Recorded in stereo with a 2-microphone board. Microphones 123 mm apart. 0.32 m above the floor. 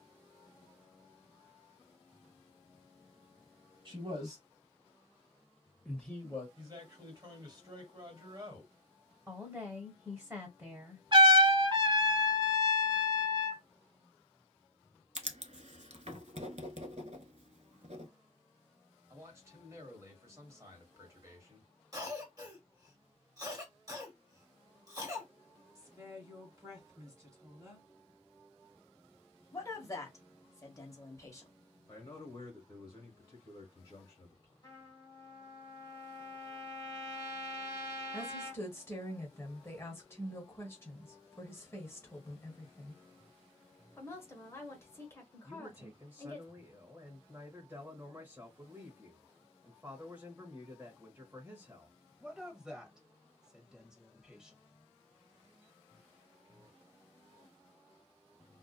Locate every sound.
3.9 s a man speaking: 45° right (ahead or behind), 1.8 m; by 6.5 s 25° left (ahead or behind), 1.1 m
6.6 s a man speaking: 35° right (ahead or behind), 1.7 m
9.3 s a woman speaking: 25° right (ahead or behind), 1.0 m
11.1 s a trumpet: 40° right (ahead or behind), 0.6 m
15.2 s writing: 75° right (ahead or behind), 0.6 m
19.1 s a man speaking: 25° right (ahead or behind), 1.4 m
21.9 s a cough: 30° right (ahead or behind), 1.5 m
25.8 s a woman speaking: 25° right (ahead or behind), 1.9 m
29.5 s a woman speaking: 30° left (ahead or behind), 1.1 m
31.9 s a man speaking: 30° left (ahead or behind), 1.4 m
34.6 s a trumpet: 35° left (ahead or behind), 1.8 m
38.1 s a woman speaking: 20° left (ahead or behind), 1.2 m
44.0 s a woman speaking: 25° left (ahead or behind), 1.0 m
45.4 s a man speaking: 15° right (ahead or behind), 1.0 m
52.2 s a woman speaking: 5° right (ahead or behind), 1.2 m